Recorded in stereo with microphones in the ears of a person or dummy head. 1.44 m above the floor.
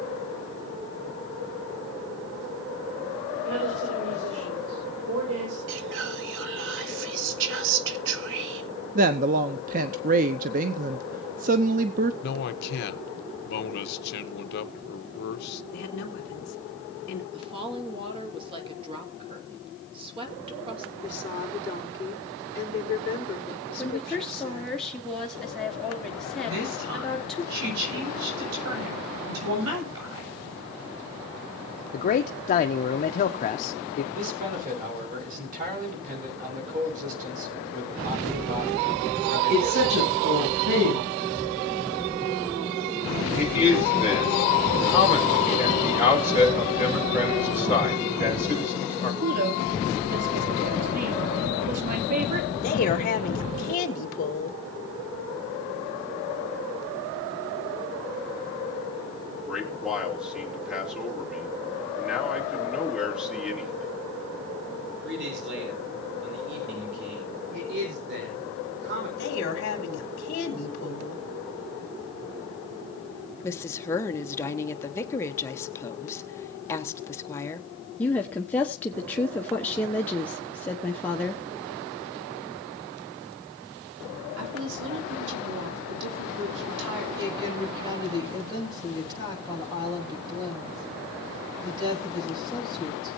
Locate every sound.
3.4 s a woman speaking: 80° right, 5 m
5.7 s whispering: 65° right (ahead or behind), 1.1 m
8.9 s a woman speaking: 40° right (ahead or behind), 0.6 m
12.2 s a man speaking: 55° left (ahead or behind), 1.0 m
15.7 s a woman speaking: 65° left (ahead or behind), 3 m
17.3 s a woman speaking: 30° right (ahead or behind), 2 m
21.0 s a woman speaking: 10° left (ahead or behind), 4 m
23.8 s a woman speaking: 5° left (ahead or behind), 3 m
26.4 s a woman speaking: 80° right, 7.5 m
31.9 s a man speaking: 40° left (ahead or behind), 0.7 m
34.1 s a man speaking: 45° right (ahead or behind), 5 m
39.5 s a woman speaking: 65° right (ahead or behind), 8.5 m
43.3 s a man speaking: 10° right (ahead or behind), 5 m
49.2 s a woman speaking: 55° right (ahead or behind), 2.5 m
52.6 s a woman speaking: 45° left (ahead or behind), 2 m
59.3 s a man speaking: 5° right (ahead or behind), 3 m
65.0 s a man speaking: 60° right (ahead or behind), 5.5 m
67.5 s a man speaking: 60° right (ahead or behind), 5 m
69.2 s a woman speaking: 55° left (ahead or behind), 3 m
73.4 s a woman speaking: 15° left (ahead or behind), 1.1 m
78.0 s a woman speaking: 10° left (ahead or behind), 1.0 m
84.4 s a woman speaking: 65° right (ahead or behind), 3 m
87.2 s a woman speaking: 25° right (ahead or behind), 6.5 m